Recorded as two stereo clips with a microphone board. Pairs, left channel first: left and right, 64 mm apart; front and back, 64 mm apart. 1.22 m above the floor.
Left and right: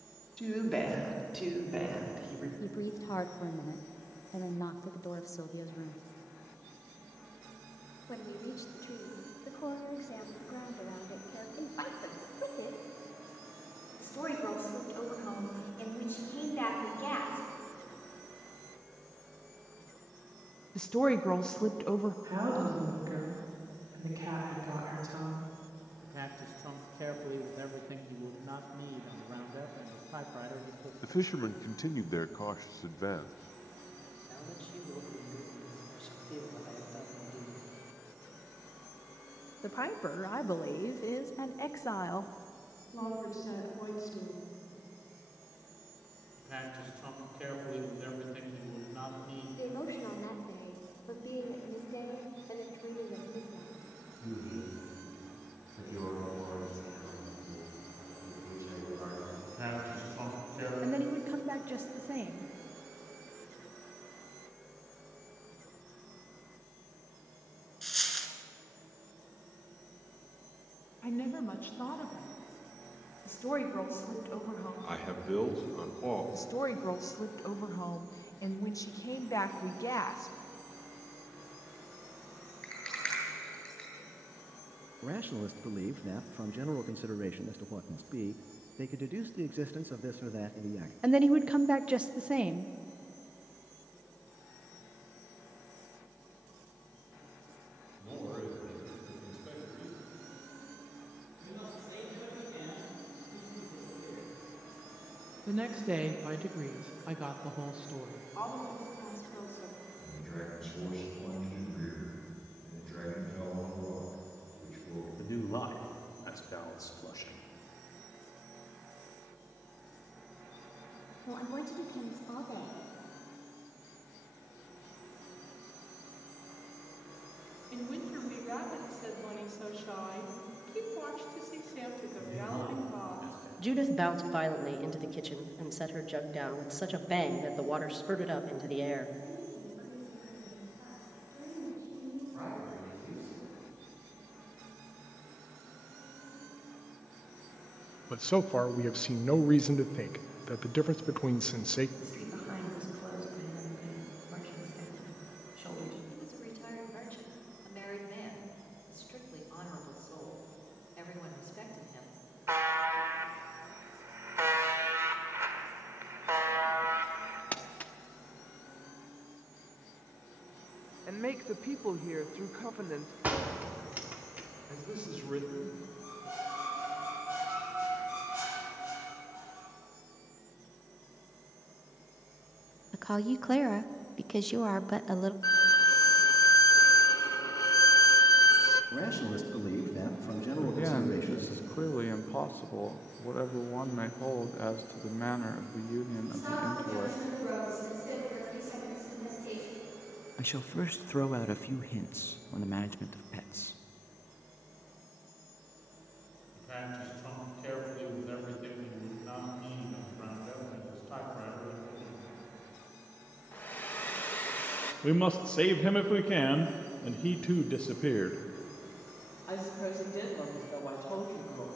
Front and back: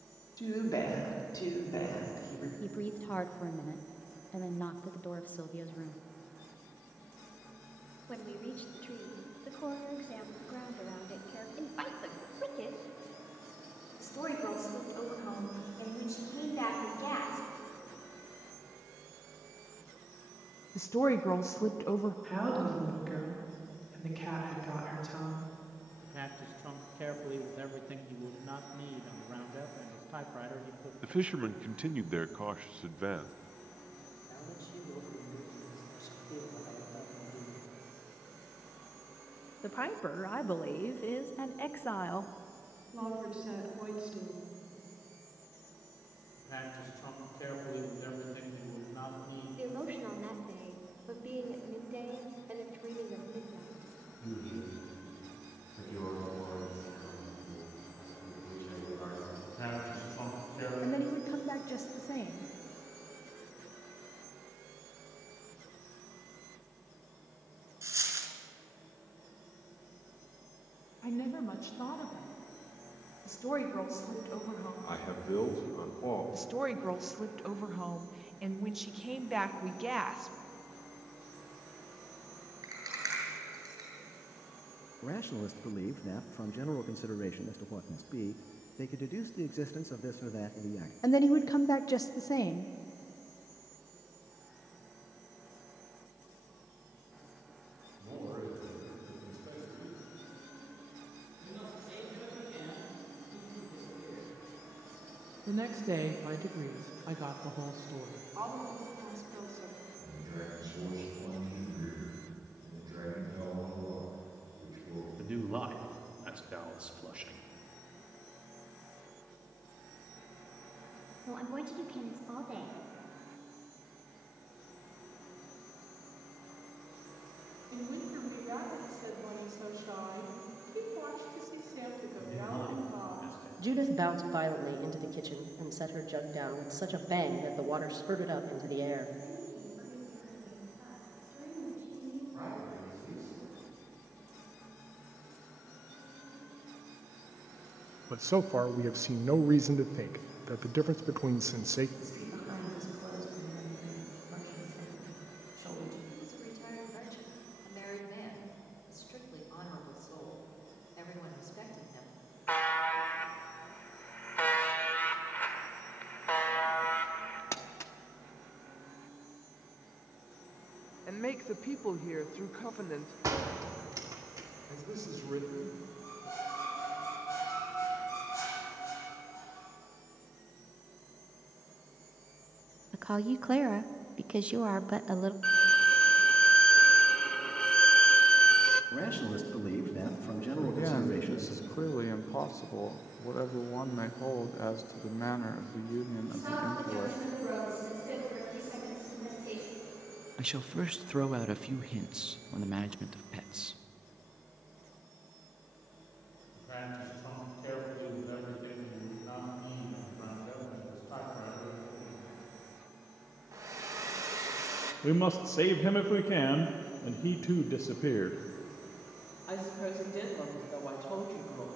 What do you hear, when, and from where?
0.4 s a woman speaking: 10° left, 3.5 m; by 2.5 s 20° right, 4 m
2.6 s a woman speaking: 65° left, 1.0 m
8.1 s a woman speaking: 65° left, 1.9 m
11.6 s a woman speaking: 85° left, 2.5 m
14.0 s a woman speaking: 30° left, 4 m
20.8 s a woman speaking: 20° left, 0.6 m
22.2 s a woman speaking: 85° right, 3 m
26.0 s a man speaking: 120° right, 1.1 m
31.0 s a man speaking: 110° left, 0.5 m
34.3 s a man speaking: 15° left, 3 m
39.6 s a woman speaking: 55° left, 0.7 m
42.9 s a woman speaking: 110° left, 3 m
46.4 s a man speaking: 15° right, 4.5 m
49.6 s a woman speaking: 120° left, 3 m
54.2 s a man speaking: 50° right, 10 m
59.5 s a man speaking: 40° right, 6.5 m
60.8 s a woman speaking: 35° right, 1.5 m
67.8 s a dropped coin: 175° left, 1.7 m
71.0 s a woman speaking: 35° left, 1.9 m
73.2 s a woman speaking: 40° left, 2.5 m
74.8 s a man speaking: 5° left, 1.9 m
76.3 s a woman speaking: 95° left, 1.1 m
82.6 s a rattle: 165° left, 8 m
85.0 s a man speaking: 35° right, 0.5 m
91.0 s a woman speaking: 20° right, 0.6 m
98.0 s a man speaking: 170° right, 4.5 m
101.4 s a man speaking: 105° right, 10 m
105.5 s a woman speaking: 160° right, 1.1 m
108.3 s a woman speaking: 145° left, 4 m
110.0 s a man speaking: 175° left, 8 m
115.2 s a man speaking: 110° left, 2.5 m
121.3 s a woman speaking: 110° left, 2.5 m
127.7 s a woman speaking: straight behind, 4 m
132.2 s a man speaking: 45° right, 5.5 m
133.6 s a woman speaking: 175° right, 1.5 m
139.2 s a woman speaking: 125° right, 8 m
142.3 s a man speaking: 140° right, 10 m
148.1 s a man speaking: 160° left, 0.6 m
152.0 s a woman speaking: 160° right, 5.5 m
156.1 s a woman speaking: 25° left, 4 m
162.5 s a buzzer: 55° right, 1.5 m
167.5 s crumpling: 30° left, 1.0 m
171.1 s a woman speaking: 50° right, 0.6 m
173.2 s a door slam: 155° right, 2 m
174.7 s a man speaking: 160° right, 3 m
176.0 s a squeak: 35° right, 9 m
182.9 s a woman speaking: 170° left, 0.5 m
185.4 s a violin: 80° left, 0.8 m
188.9 s a man speaking: 55° left, 2 m
190.6 s a man speaking: 35° left, 0.8 m
196.2 s a woman speaking: 140° right, 10 m
200.4 s a man speaking: 110° left, 0.6 m
206.6 s a man speaking: 5° left, 5.5 m
213.5 s a hair dryer: 150° left, 1.3 m
215.0 s a man speaking: 20° left, 0.8 m
219.5 s a woman speaking: 40° left, 3 m